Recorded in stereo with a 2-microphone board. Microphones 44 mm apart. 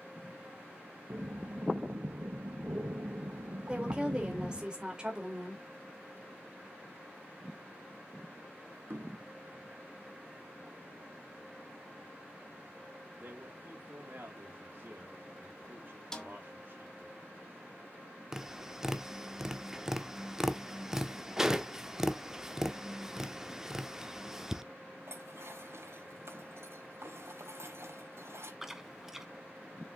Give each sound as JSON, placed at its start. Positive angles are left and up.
{"t": 1.1, "sound": "breathing", "side_deg": -55, "distance_m": 1.0}
{"t": 3.7, "sound": "a woman speaking", "side_deg": -20, "distance_m": 4.0}
{"t": 8.9, "sound": "knocking", "side_deg": -60, "distance_m": 1.7}
{"t": 13.2, "sound": "a man speaking", "side_deg": -45, "distance_m": 2.0}
{"t": 16.1, "sound": "a snare drum", "side_deg": 15, "distance_m": 1.5}
{"t": 18.3, "sound": "tapping", "side_deg": -10, "distance_m": 0.7}
{"t": 25.1, "sound": "dishes clattering", "side_deg": -70, "distance_m": 4.0}
{"t": 28.6, "sound": "chewing", "side_deg": -10, "distance_m": 0.9}